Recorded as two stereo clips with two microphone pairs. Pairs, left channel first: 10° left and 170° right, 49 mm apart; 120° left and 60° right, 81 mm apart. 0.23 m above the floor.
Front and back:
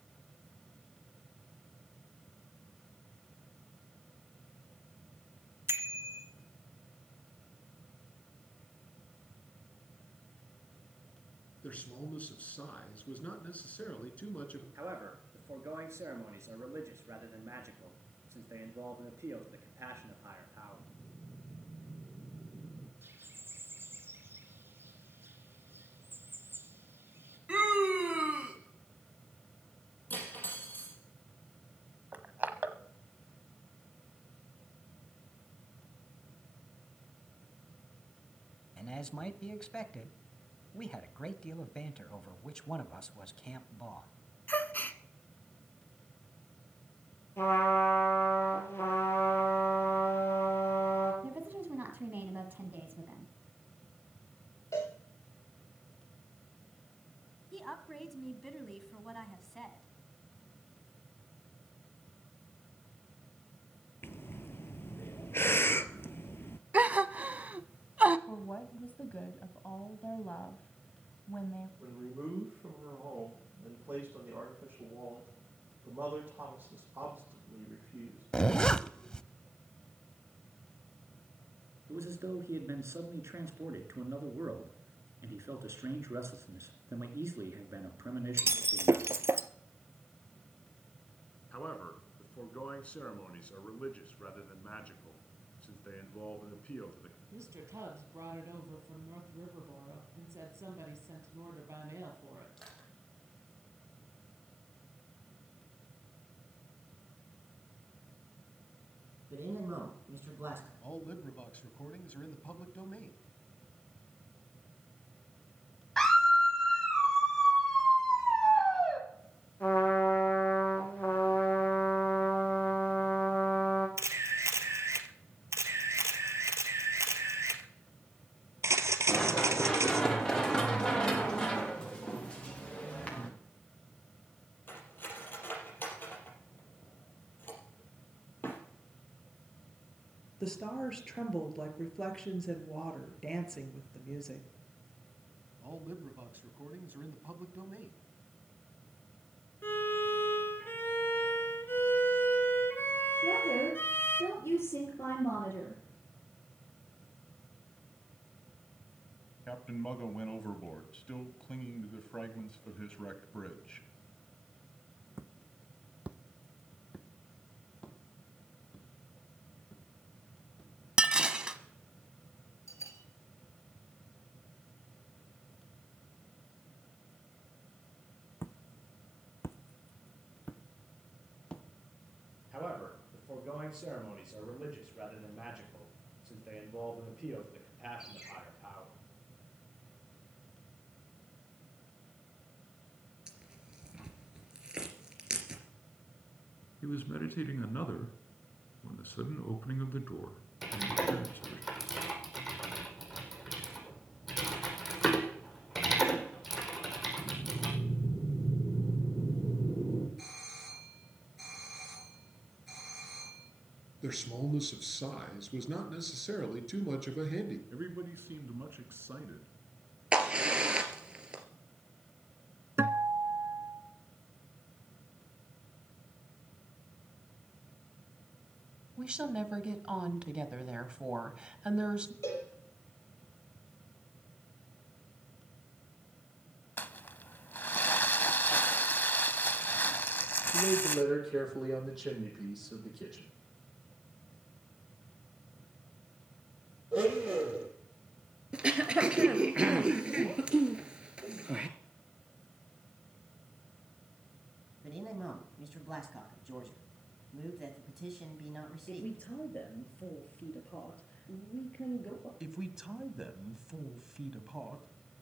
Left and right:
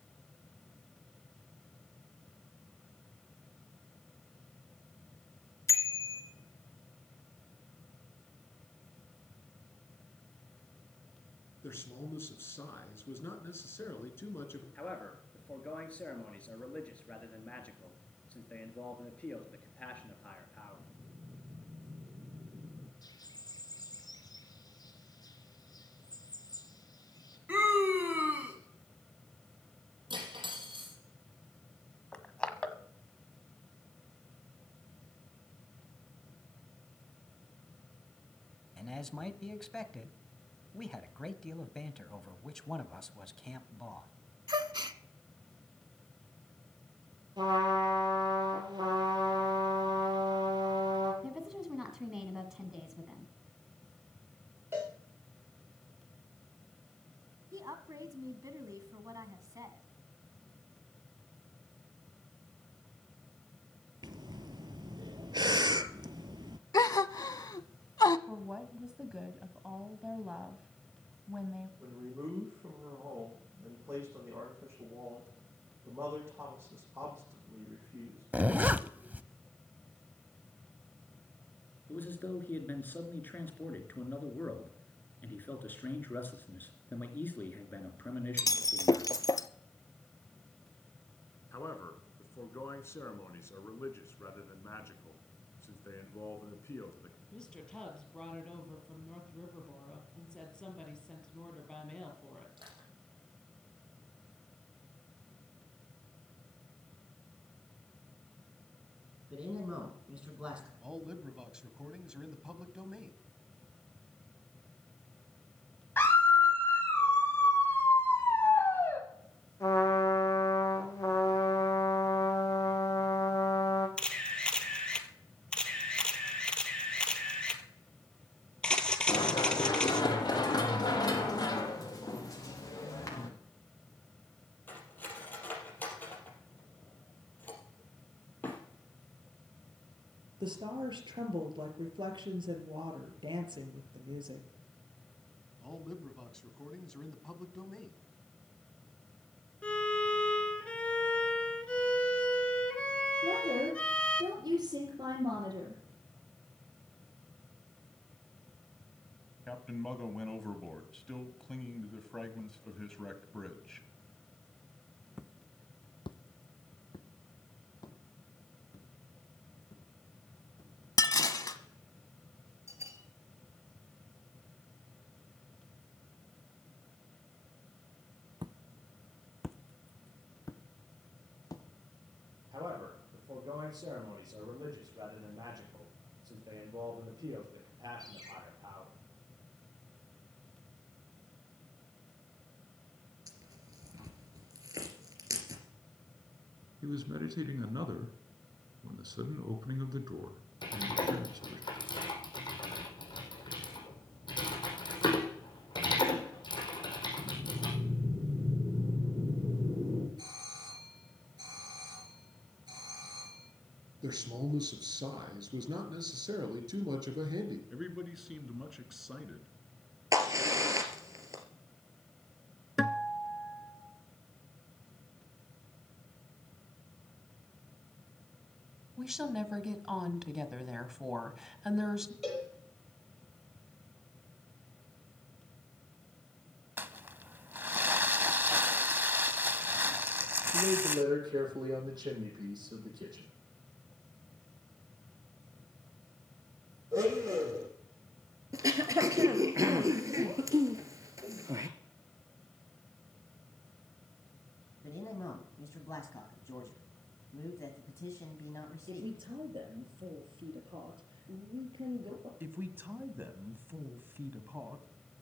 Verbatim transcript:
Their smallness of size was not necessarily too much of... However, the foregoing ceremonies are religious rather than magical, since they involve an appeal to the compassion of higher power. And as might be expected, we had a great deal of banter over which one of us was Camp Baugh. The visitors were not to remain above ten days with them. He upbraids me bitterly for what I have said. For what was the good of all their love when they... When removed from her home and placed on the artificial wall, the mother Thomasus obstinately refused. It was as though he had been suddenly transported to another world, and he felt a strange restlessness that might easily have been a premonition of being. However, the foregoing ceremonies are religious rather than magical, since they involve an appeal to the... Mister Tubbs brought it over from North Riverboro and said somebody sent an order by mail for it. Good evening, Rome. Mister Blaster. All LibriVox recordings are in the public domain. The stars trembled like reflections in water, dancing with the music. All LibriVox recordings are in the public domain. Brother, don't you sync my monitor. Captain Mugga went overboard, still clinging to the fragments of his wrecked bridge. However, the foregoing ceremonies are religious rather than magical, since they involve an appeal to the compassion of higher power. He was meditating another when the sudden opening of the door and the appearance of it. Their smallness of size was not necessarily too much of a handy. Everybody seemed much excited. We shall never get on together, therefore, and there's... He laid the letter carefully on the chimney piece of the kitchen. Good evening, Mom. Mister Glasscock of Georgia. Move that the petition be not received. If we tie them four feet apart, we can go up. If we tie them four feet apart,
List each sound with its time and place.
5.7 s a bicycle bell: 170° left, 2 m
11.6 s a man speaking: 65° left, 3 m
14.8 s a man speaking: 165° right, 3 m
20.7 s breathing: 95° right, 3 m
23.0 s a bird: 155° left, 2.5 m
27.5 s a scream: 120° right, 1.8 m
30.1 s cutlery clinking: 45° right, 4.5 m
32.1 s crushing: 170° right, 1.2 m
38.8 s a man speaking: 45° left, 0.9 m
44.5 s a gasp: 45° right, 0.8 m
47.4 s a trumpet: 30° right, 4 m
51.2 s a woman speaking: 140° right, 1.6 m
54.7 s a cowbell: straight ahead, 4.5 m
57.5 s a woman speaking: 75° right, 1.5 m
64.0 s breathing: 35° right, 0.7 m
66.7 s a gasp: 145° left, 0.5 m
68.3 s a woman speaking: 15° left, 1.1 m
71.8 s a man speaking: 125° right, 7.5 m
78.3 s a zipper: 40° right, 0.6 m
81.9 s a man speaking: 175° right, 3 m
88.4 s breaking glass: 165° left, 0.9 m
91.5 s a man speaking: 65° left, 2 m
97.3 s a woman speaking: 160° right, 4 m
102.6 s crushing: 75° right, 6 m
109.3 s a man speaking: 135° right, 8 m
110.8 s a man speaking: 10° left, 1.3 m
116.0 s a scream: 80° left, 1.1 m
119.6 s a trumpet: 65° left, 3.5 m
124.0 s a camera shutter: 160° right, 1.4 m
129.1 s running footsteps: 85° left, 6.5 m; by 133.3 s 70° left, 5 m
134.7 s cutlery clinking: 55° left, 4.5 m
140.4 s a woman speaking: 75° right, 3.5 m
145.6 s a man speaking: 160° right, 1.5 m
149.6 s a violin: 45° left, 1.2 m
153.2 s a woman speaking: 25° right, 4 m
159.5 s a man speaking: 45° left, 1.5 m
165.2 s footsteps: 140° right, 1.1 m; by 170.7 s 75° left, 7 m
171.0 s dishes clattering: 125° left, 1.0 m
172.7 s a bell: 5° right, 1.6 m
178.4 s footsteps: 30° right, 0.8 m; by 181.6 s 80° left, 2 m
182.5 s a man speaking: 100° right, 5 m
188.0 s a ringtone: 95° right, 8 m
193.3 s tearing paper: 100° right, 3 m
196.8 s a man speaking: 35° right, 2 m
200.6 s typing on a keyboard: 95° left, 5 m
207.2 s breathing: 95° right, 7.5 m
210.2 s a doorbell: 85° right, 5 m
214.0 s a man speaking: 85° right, 3.5 m
217.7 s a man speaking: 145° right, 2.5 m
220.1 s a crack: 105° right, 2.5 m
222.8 s a guitar: 145° right, 0.8 m
229.0 s a woman speaking: 140° right, 1.4 m
232.2 s a cowbell: 25° left, 7 m
236.8 s crumpling: 10° right, 0.6 m
240.5 s a man speaking: 90° right, 8 m
246.9 s a blender: 105° right, 6.5 m
248.5 s throat clearing: 105° right, 1.5 m
254.8 s a man speaking: 105° left, 1.6 m
258.9 s a man speaking: 55° right, 4.5 m
262.4 s a man speaking: 100° right, 1.5 m